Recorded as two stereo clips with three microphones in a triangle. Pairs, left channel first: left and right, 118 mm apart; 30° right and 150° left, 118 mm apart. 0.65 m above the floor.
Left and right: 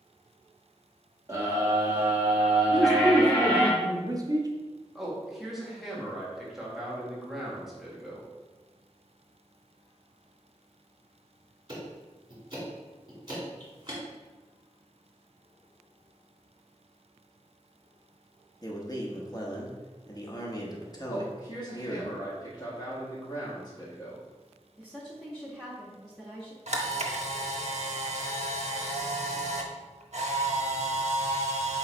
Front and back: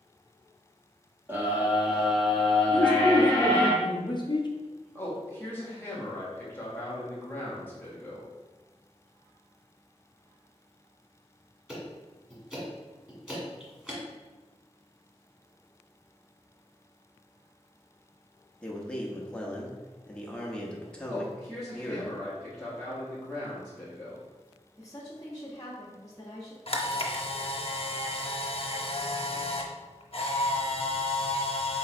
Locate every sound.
1.3 s a scream: 145° right, 1.3 m; by 3.7 s 20° left, 1.1 m
2.7 s a man speaking: 50° right, 0.6 m
5.0 s a man speaking: 5° right, 1.2 m
11.7 s ticking: 130° right, 1.8 m
18.6 s a man speaking: 50° left, 0.8 m
21.1 s a man speaking: 55° left, 0.9 m
24.8 s a woman speaking: 5° left, 1.0 m
26.7 s a camera shutter: 65° right, 0.7 m